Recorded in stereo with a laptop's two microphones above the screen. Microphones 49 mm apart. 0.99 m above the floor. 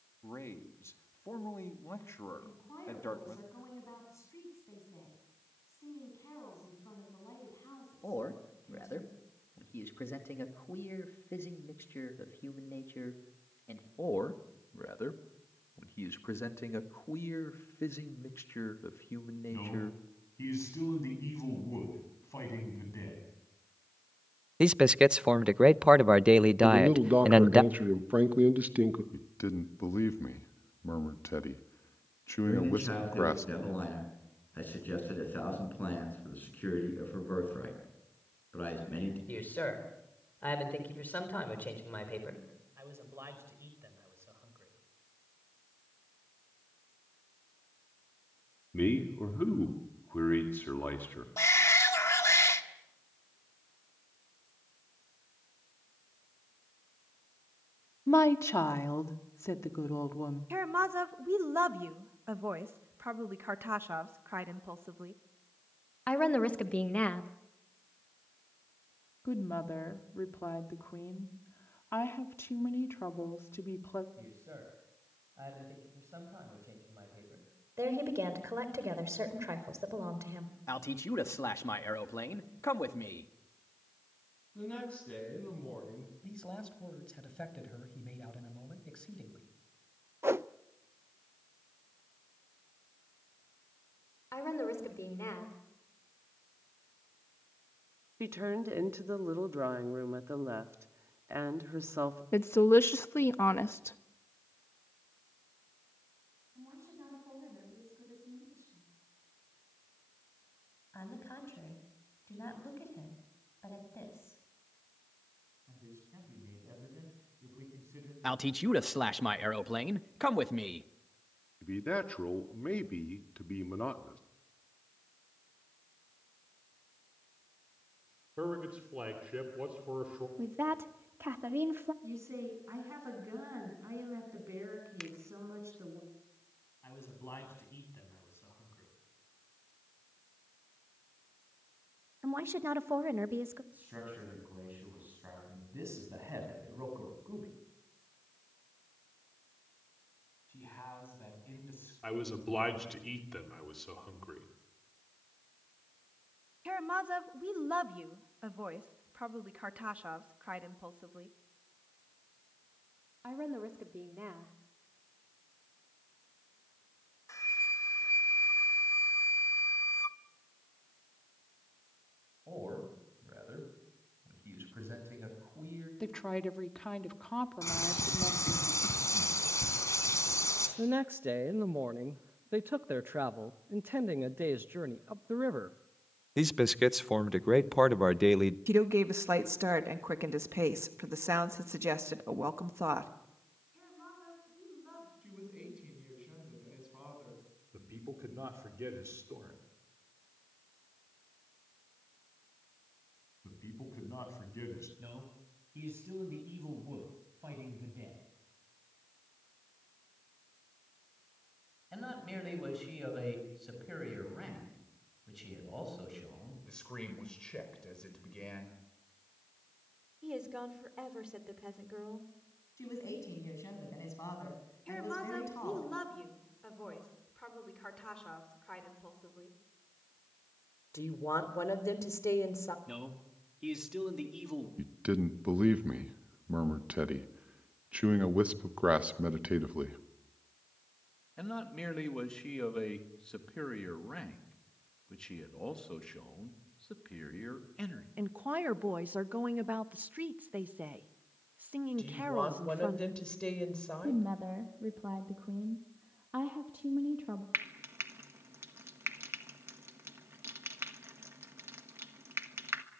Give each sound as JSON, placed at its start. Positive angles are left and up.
{"t": 0.2, "sound": "a man speaking", "side_deg": 65, "distance_m": 2.0}
{"t": 2.4, "sound": "a woman speaking", "side_deg": 85, "distance_m": 7.0}
{"t": 8.0, "sound": "a man speaking", "side_deg": 55, "distance_m": 2.0}
{"t": 14.0, "sound": "a man speaking", "side_deg": 65, "distance_m": 1.5}
{"t": 19.5, "sound": "a man speaking", "side_deg": 75, "distance_m": 8.5}
{"t": 24.6, "sound": "a man speaking", "side_deg": -20, "distance_m": 0.5}
{"t": 26.6, "sound": "a man speaking", "side_deg": -35, "distance_m": 1.0}
{"t": 29.1, "sound": "a man speaking", "side_deg": 70, "distance_m": 1.1}
{"t": 32.5, "sound": "a man speaking", "side_deg": 35, "distance_m": 9.5}
{"t": 39.3, "sound": "a man speaking", "side_deg": 40, "distance_m": 4.0}
{"t": 42.8, "sound": "a man speaking", "side_deg": -60, "distance_m": 4.5}
{"t": 48.7, "sound": "a man speaking", "side_deg": 45, "distance_m": 1.6}
{"t": 51.4, "sound": "a shout", "side_deg": 70, "distance_m": 1.8}
{"t": 58.1, "sound": "a woman speaking", "side_deg": 70, "distance_m": 1.6}
{"t": 60.5, "sound": "a woman speaking", "side_deg": -50, "distance_m": 1.2}
{"t": 66.1, "sound": "a woman speaking", "side_deg": 30, "distance_m": 1.0}
{"t": 69.2, "sound": "a woman speaking", "side_deg": 55, "distance_m": 1.8}
{"t": 74.2, "sound": "a man speaking", "side_deg": -85, "distance_m": 4.5}
{"t": 77.8, "sound": "a woman speaking", "side_deg": -75, "distance_m": 4.0}
{"t": 80.7, "sound": "a man speaking", "side_deg": 75, "distance_m": 1.5}
{"t": 84.5, "sound": "a man speaking", "side_deg": 25, "distance_m": 8.5}
{"t": 86.2, "sound": "a man speaking", "side_deg": 20, "distance_m": 5.5}
{"t": 90.2, "sound": "a whoosh", "side_deg": -55, "distance_m": 0.5}
{"t": 94.3, "sound": "a woman speaking", "side_deg": 75, "distance_m": 4.0}
{"t": 98.2, "sound": "a woman speaking", "side_deg": -60, "distance_m": 1.5}
{"t": 102.3, "sound": "a woman speaking", "side_deg": 55, "distance_m": 1.1}
{"t": 106.5, "sound": "a woman speaking", "side_deg": -75, "distance_m": 8.5}
{"t": 110.9, "sound": "a woman speaking", "side_deg": 60, "distance_m": 6.0}
{"t": 115.7, "sound": "a man speaking", "side_deg": -65, "distance_m": 7.5}
{"t": 118.2, "sound": "a man speaking", "side_deg": -5, "distance_m": 0.8}
{"t": 121.6, "sound": "a man speaking", "side_deg": 25, "distance_m": 1.4}
{"t": 128.4, "sound": "a man speaking", "side_deg": -25, "distance_m": 2.0}
{"t": 130.4, "sound": "a woman speaking", "side_deg": -55, "distance_m": 2.5}
{"t": 132.0, "sound": "a woman speaking", "side_deg": -70, "distance_m": 8.5}
{"t": 135.0, "sound": "a finger snap", "side_deg": 10, "distance_m": 3.0}
{"t": 136.8, "sound": "a man speaking", "side_deg": 55, "distance_m": 8.5}
{"t": 142.2, "sound": "a woman speaking", "side_deg": -55, "distance_m": 1.2}
{"t": 143.7, "sound": "a man speaking", "side_deg": -35, "distance_m": 7.0}
{"t": 145.7, "sound": "a man speaking", "side_deg": -65, "distance_m": 7.0}
{"t": 150.5, "sound": "a man speaking", "side_deg": 45, "distance_m": 7.5}
{"t": 152.0, "sound": "a man speaking", "side_deg": 5, "distance_m": 2.5}
{"t": 156.7, "sound": "a woman speaking", "side_deg": -30, "distance_m": 1.6}
{"t": 163.2, "sound": "a woman speaking", "side_deg": -45, "distance_m": 1.7}
{"t": 167.3, "sound": "a flute", "side_deg": 85, "distance_m": 0.6}
{"t": 172.5, "sound": "a man speaking", "side_deg": -55, "distance_m": 6.0}
{"t": 176.0, "sound": "a woman speaking", "side_deg": 15, "distance_m": 1.6}
{"t": 177.6, "sound": "a bird", "side_deg": 80, "distance_m": 3.5}
{"t": 180.8, "sound": "a man speaking", "side_deg": -45, "distance_m": 0.6}
{"t": 186.4, "sound": "a man speaking", "side_deg": -5, "distance_m": 0.5}
{"t": 188.7, "sound": "a woman speaking", "side_deg": -60, "distance_m": 1.4}
{"t": 193.7, "sound": "a woman speaking", "side_deg": -10, "distance_m": 10.0}
{"t": 195.2, "sound": "a woman speaking", "side_deg": -20, "distance_m": 8.5}
{"t": 197.7, "sound": "a man speaking", "side_deg": -70, "distance_m": 3.5}
{"t": 203.4, "sound": "a man speaking", "side_deg": 75, "distance_m": 6.0}
{"t": 205.0, "sound": "a man speaking", "side_deg": -55, "distance_m": 5.0}
{"t": 211.9, "sound": "a man speaking", "side_deg": 0, "distance_m": 6.0}
{"t": 216.7, "sound": "a man speaking", "side_deg": 15, "distance_m": 4.5}
{"t": 220.2, "sound": "a woman speaking", "side_deg": -20, "distance_m": 3.0}
{"t": 222.8, "sound": "a woman speaking", "side_deg": 85, "distance_m": 7.5}
{"t": 224.9, "sound": "a woman speaking", "side_deg": 20, "distance_m": 3.5}
{"t": 230.9, "sound": "a woman speaking", "side_deg": 80, "distance_m": 3.0}
{"t": 232.9, "sound": "a man speaking", "side_deg": -10, "distance_m": 2.5}
{"t": 234.8, "sound": "a man speaking", "side_deg": -25, "distance_m": 1.0}
{"t": 241.4, "sound": "a man speaking", "side_deg": 15, "distance_m": 1.7}
{"t": 248.2, "sound": "a woman speaking", "side_deg": -35, "distance_m": 1.2}
{"t": 252.0, "sound": "a woman speaking", "side_deg": 20, "distance_m": 5.0}
{"t": 254.0, "sound": "a woman speaking", "side_deg": -40, "distance_m": 1.2}
{"t": 257.5, "sound": "frying", "side_deg": -55, "distance_m": 1.6}